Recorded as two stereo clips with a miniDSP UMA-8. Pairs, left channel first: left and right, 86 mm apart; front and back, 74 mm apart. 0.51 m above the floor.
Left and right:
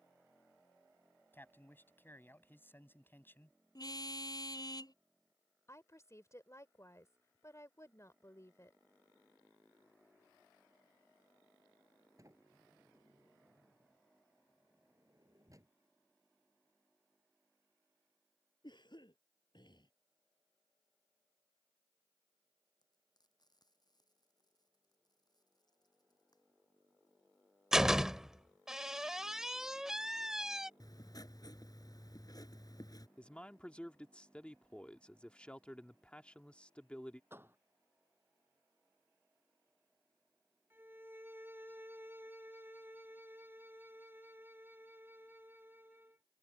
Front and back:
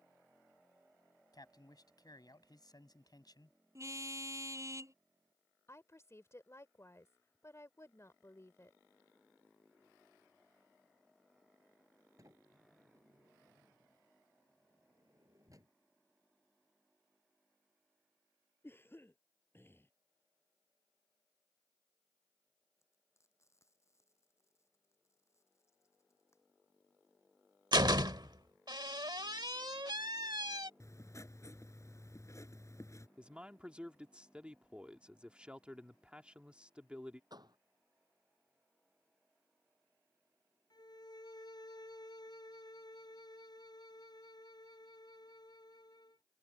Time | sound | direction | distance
1.3 | a man speaking | 25° left | ?
3.8 | a car horn | 130° left | ?
5.7 | a woman speaking | 40° left | ?
12.2 | a sliding door | 140° right | ?
18.6 | a cough | 60° left | ?
22.8 | frying | 50° left | ?
27.7 | a door slam | 175° right | ?
30.8 | writing | 45° left | ?
33.2 | a man speaking | 135° left | ?
37.3 | a door slam | 155° right | ?
40.7 | a violin | 25° right | ?